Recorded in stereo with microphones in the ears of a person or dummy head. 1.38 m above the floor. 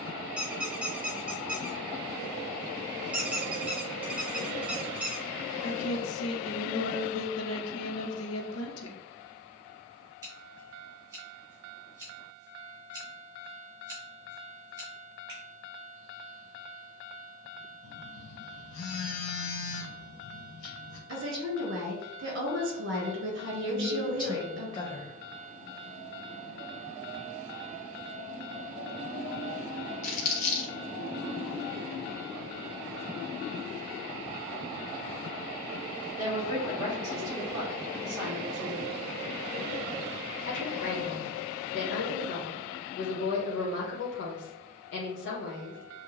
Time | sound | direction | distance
0.4 | a squeak | 10° right (ahead or behind) | 0.6 m
5.6 | a woman speaking | 75° left (ahead or behind) | 1.1 m
10.2 | scissors | 20° right (ahead or behind) | 2.5 m
15.3 | a finger snap | 20° right (ahead or behind) | 2.5 m
17.8 | a phone buzzing | 85° left | 1.5 m
21.1 | a woman speaking | 60° right (ahead or behind) | 1.8 m
23.7 | a woman speaking | 25° left (ahead or behind) | 1.3 m
30.0 | crumpling | 45° left (ahead or behind) | 1.6 m
36.2 | a woman speaking | 20° right (ahead or behind) | 2.5 m
40.4 | a woman speaking | 70° left (ahead or behind) | 1.6 m